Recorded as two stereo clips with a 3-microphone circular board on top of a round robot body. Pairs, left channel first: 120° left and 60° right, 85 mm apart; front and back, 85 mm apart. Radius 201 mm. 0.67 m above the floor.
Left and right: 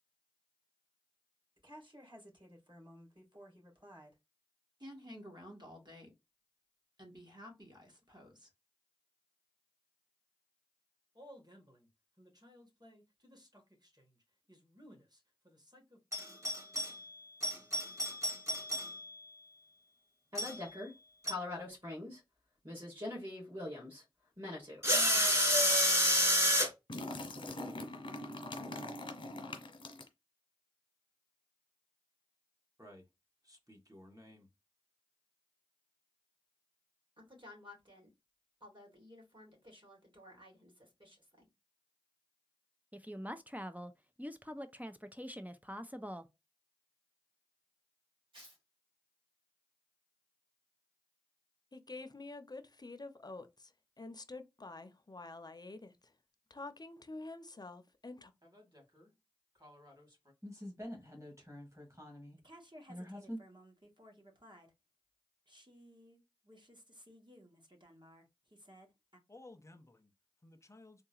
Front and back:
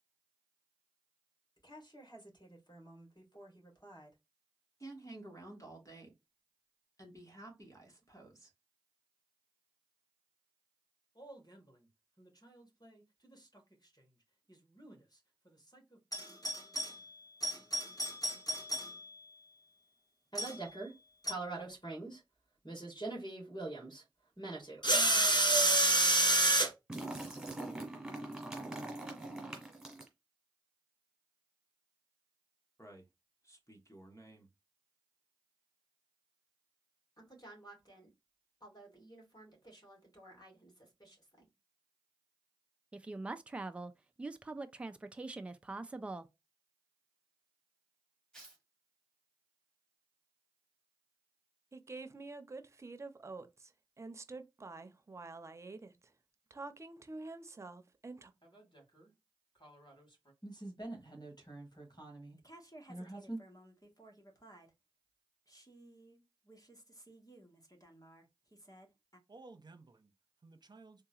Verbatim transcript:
The cashier hesitated for a moment before he replied. Can't hang around all day and be happy, I suppose. All gambling, from the child's play to the stock exchange, is ruinous for the psyche of... Emma Decker, Colorado Springs. Missus Genevieve Williams, Manitou. Pray, speak your name. Uncle John walked in, although the uniformed official at the door eyed him suspiciously. If you must travel, use public transportation if possible. He gave me a good feed of oats and stood by while I ate it, talking to himself and talking. Eva Decker, Colorado Springs. Missus Bennett had no turn for economy. The cashier hesitated husband... for a moment before he replied. She wishes to see you, Mister Dunbar, he said. All gambling, from the child's...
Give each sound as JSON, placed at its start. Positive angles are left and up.
{"t": 1.6, "sound": "a woman speaking", "azimuth_deg": -35, "distance_m": 2.0}
{"t": 4.8, "sound": "a woman speaking", "azimuth_deg": -45, "distance_m": 1.8}
{"t": 11.2, "sound": "a man speaking", "azimuth_deg": -30, "distance_m": 1.8}
{"t": 16.1, "sound": "a doorbell", "azimuth_deg": -20, "distance_m": 1.8}
{"t": 20.3, "sound": "a woman speaking", "azimuth_deg": -35, "distance_m": 2.0}
{"t": 24.8, "sound": "a drill", "azimuth_deg": -10, "distance_m": 1.9}
{"t": 26.9, "sound": "a splash", "azimuth_deg": 95, "distance_m": 1.0}
{"t": 32.8, "sound": "a man speaking", "azimuth_deg": -35, "distance_m": 1.4}
{"t": 37.2, "sound": "a woman speaking", "azimuth_deg": -40, "distance_m": 2.0}
{"t": 42.9, "sound": "a woman speaking", "azimuth_deg": -115, "distance_m": 0.6}
{"t": 48.3, "sound": "tearing paper", "azimuth_deg": -80, "distance_m": 1.7}
{"t": 51.7, "sound": "a woman speaking", "azimuth_deg": 135, "distance_m": 0.7}
{"t": 58.4, "sound": "a woman speaking", "azimuth_deg": -25, "distance_m": 2.5}
{"t": 60.4, "sound": "a woman speaking", "azimuth_deg": -15, "distance_m": 1.6}
{"t": 62.4, "sound": "a woman speaking", "azimuth_deg": -40, "distance_m": 1.5}
{"t": 69.3, "sound": "a man speaking", "azimuth_deg": 170, "distance_m": 0.9}